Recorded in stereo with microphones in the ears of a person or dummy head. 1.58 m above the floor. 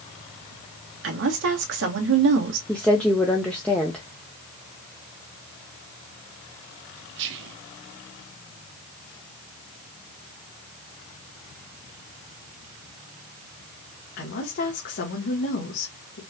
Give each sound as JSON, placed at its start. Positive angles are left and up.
{"t": 1.0, "sound": "a woman speaking", "side_deg": -75, "distance_m": 1.7}
{"t": 2.7, "sound": "a woman speaking", "side_deg": 5, "distance_m": 0.9}
{"t": 7.2, "sound": "whispering", "side_deg": -65, "distance_m": 0.5}
{"t": 14.2, "sound": "a woman speaking", "side_deg": 55, "distance_m": 1.7}